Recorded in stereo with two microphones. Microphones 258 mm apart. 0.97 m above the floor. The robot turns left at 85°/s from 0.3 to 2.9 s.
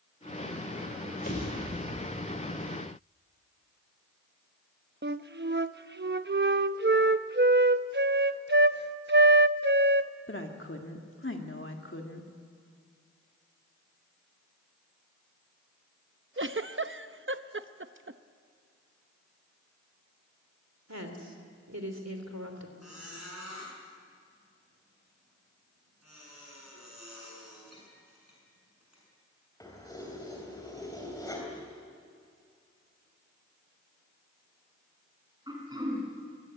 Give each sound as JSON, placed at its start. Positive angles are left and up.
{"t": 1.2, "sound": "a pop", "azimuth_deg": 35, "distance_m": 4.5}
{"t": 5.0, "sound": "a flute", "side_deg": -45, "distance_m": 0.5}
{"t": 10.3, "sound": "a woman speaking", "side_deg": 50, "distance_m": 1.9}
{"t": 16.4, "sound": "a giggle", "side_deg": -50, "distance_m": 0.6}
{"t": 20.9, "sound": "a woman speaking", "side_deg": -80, "distance_m": 3.0}
{"t": 22.8, "sound": "a squeak", "side_deg": 75, "distance_m": 7.0}
{"t": 29.6, "sound": "keys jangling", "side_deg": 15, "distance_m": 3.5}
{"t": 35.5, "sound": "throat clearing", "side_deg": -15, "distance_m": 5.0}